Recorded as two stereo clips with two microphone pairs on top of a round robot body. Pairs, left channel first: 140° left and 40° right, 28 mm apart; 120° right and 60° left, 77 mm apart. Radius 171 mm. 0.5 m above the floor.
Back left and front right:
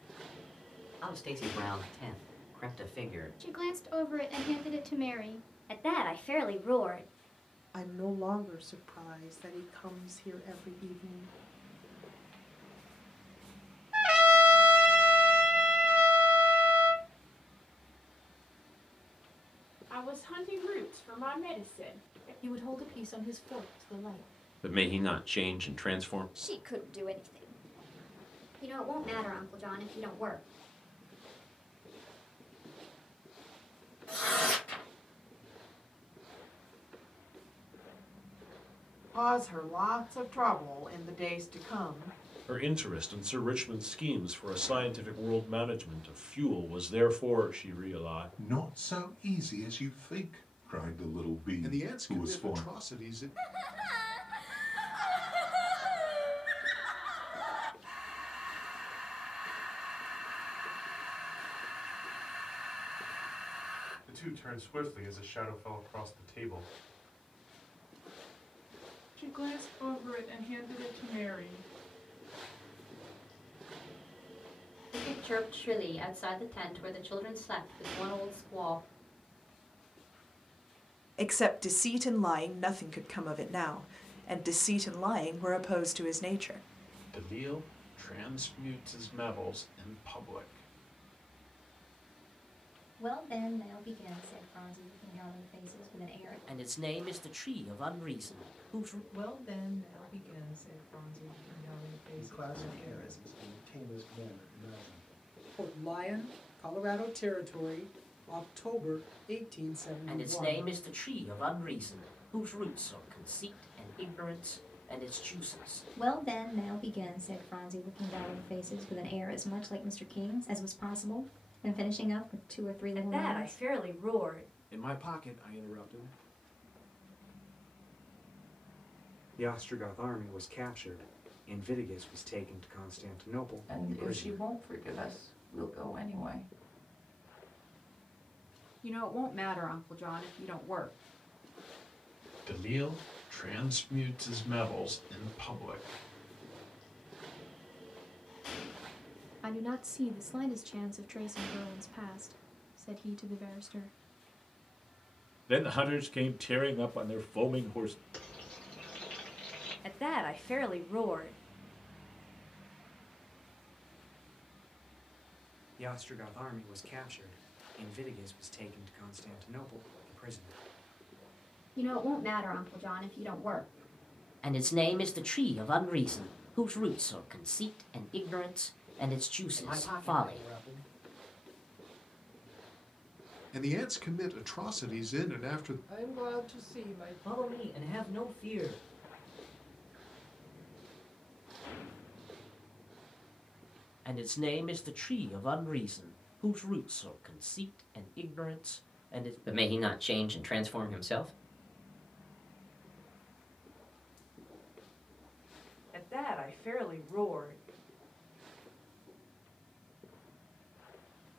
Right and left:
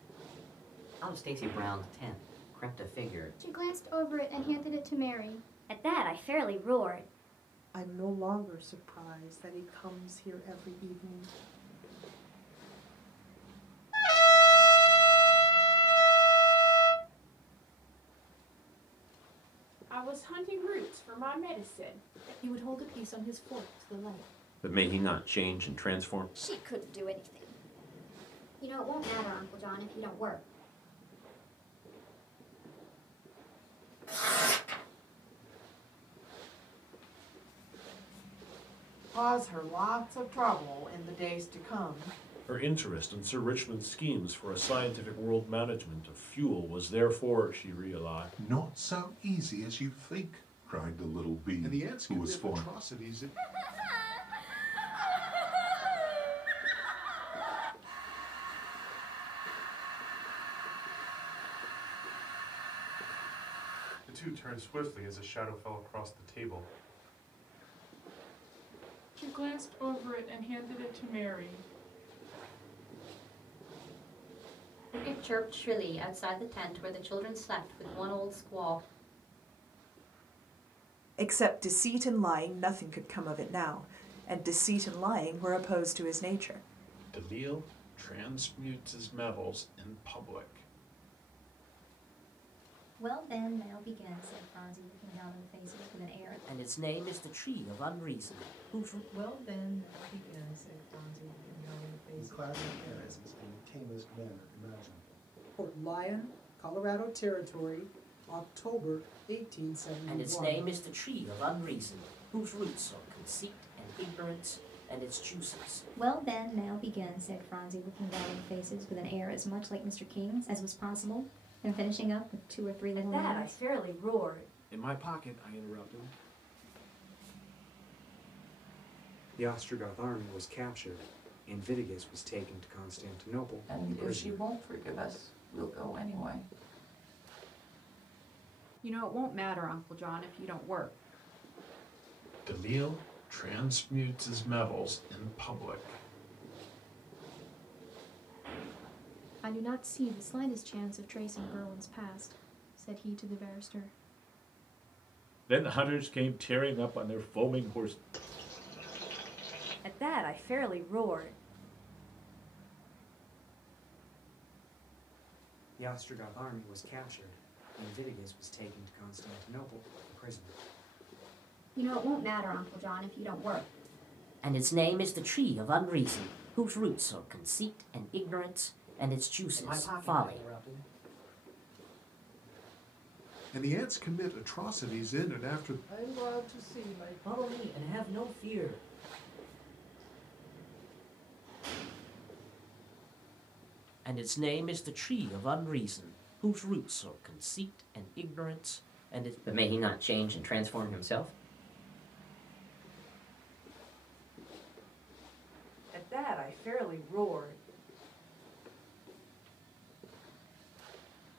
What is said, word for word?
I'm Stacy Brown's tenth Kremta figure. She glanced over it and handed it to Mary. At that, I fairly roared. I'm no longer surprised that he comes here every evening. I was hunting roots for my medicine. He would hold a piece on his fork to the light. But may he not change and transform? She couldn't do anything. You know, it won't matter, Uncle John, if you don't work. Cause her lots of trouble in the days to come. Her interest in Sir Richmond's schemes for a scientific world management of fuel was therefore, she realized, not so easy as you think, cried the little bee, and the ants who was formed. Atrocities. It... The two turned swiftly as a shadow fell across the table. She glanced over it and handed it to Mary. It chirped shrilly outside the tent where the children slept with one old squaw. Except deceit and lying, nothing could come of it now, and deceit and lying were opposed to his nature. Delisle transmutes his metals in public. Well then, they'll begin, said Phronsie, looking down on the faces with an air. And its name is the Tree of Unreason. Whose well then, they'll begin, said Phronsie, looking down on the faces with an air. In the tamest manner imaginable. Port Lyon, Colorado Territory, October eighteen seventy-one. And its name is the Tree of Unreason, whose roots are conceit and ignorance, and its juices. Well then, they'll begin, said Phronsie, looking down on the faces with an air as much like Mister King's as was possible. And finishing up with two or three little At that, lines. I fairly roared. In my pocket, I interrupted. The Ostrogoth army was captured, and Vitiges was taken to Constantinople. And if she won't forgive us, we'll go anyway. You know, it won't matter, Uncle John, if you don't work. Delisle transmutes his metals in public. I do not see the slightest chance of tracing Berwin's past, said he to the barrister. Then the hunters came tearing up on their foaming horses. At that, I fairly roared. The Ostrogoth army was captured, and Vitiges was taken to Constantinople in prison. You know, it won't matter, Uncle John, if you don't work. And its name is the Tree of Unreason, whose roots are conceit and ignorance, and its juices, folly. And the ants commit atrocities in and after... I'm glad to see my... Follow me and have no fear. And its name is the Tree of Unreason, whose roots are conceit and ignorance, and it... But may he not change and transform himself? At that, I fairly roared.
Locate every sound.
1.0 s a man speaking: 85° left, 1.4 m; by 3.3 s 135° right, 1.5 m
3.4 s a woman speaking: 150° right, 0.8 m
5.7 s a woman speaking: 115° left, 0.9 m
7.7 s a woman speaking: 30° left, 0.7 m
13.9 s a trumpet: 90° right, 0.8 m
19.9 s a woman speaking: 115° left, 1.3 m
22.4 s a woman speaking: straight behind, 1.5 m
24.6 s a man speaking: 135° right, 0.7 m
26.4 s a woman speaking: 30° right, 0.8 m
28.6 s a woman speaking: 115° right, 1.1 m
34.1 s tearing paper: 175° left, 0.6 m
39.1 s a woman speaking: 170° left, 1.7 m
42.5 s a man speaking: 60° right, 0.8 m
48.4 s a man speaking: 130° left, 1.1 m
51.6 s a man speaking: 30° left, 1.0 m
53.4 s laughter: 30° left, 0.6 m
57.8 s breathing: 35° left, 0.6 m
64.1 s a man speaking: 160° left, 1.9 m
69.2 s a woman speaking: 140° left, 1.5 m
74.9 s a woman speaking: 155° left, 1.9 m
81.2 s a woman speaking: 40° left, 0.7 m
87.1 s a man speaking: 170° left, 1.7 m
93.0 s a woman speaking: 125° left, 1.8 m
96.5 s a man speaking: 105° right, 0.7 m
99.1 s a woman speaking: 170° left, 1.5 m
102.2 s a man speaking: 100° left, 1.8 m
105.6 s a woman speaking: 145° right, 1.1 m
110.1 s a man speaking: 110° left, 1.7 m
116.0 s a woman speaking: 110° left, 1.3 m
123.0 s a woman speaking: 105° right, 1.4 m
124.7 s a man speaking: 170° left, 0.8 m
129.4 s a man speaking: 140° left, 1.5 m
133.7 s a woman speaking: 155° left, 1.8 m
138.8 s a woman speaking: 125° left, 0.8 m
142.5 s a man speaking: 170° left, 1.4 m
149.4 s a woman speaking: 40° right, 0.7 m
155.5 s a man speaking: 10° left, 0.7 m
158.1 s frying: straight behind, 1.0 m
159.8 s a woman speaking: 65° left, 0.7 m
165.8 s a man speaking: 120° right, 0.9 m
171.8 s a woman speaking: 100° left, 1.9 m
174.4 s a man speaking: 85° left, 0.7 m
179.6 s a man speaking: 150° left, 1.9 m
183.5 s a man speaking: 90° right, 0.8 m
185.9 s a woman speaking: 90° right, 1.1 m
187.2 s a man speaking: 95° left, 1.2 m
194.1 s a man speaking: 150° left, 0.7 m
199.5 s a man speaking: 130° right, 0.9 m
205.9 s a woman speaking: 120° left, 1.7 m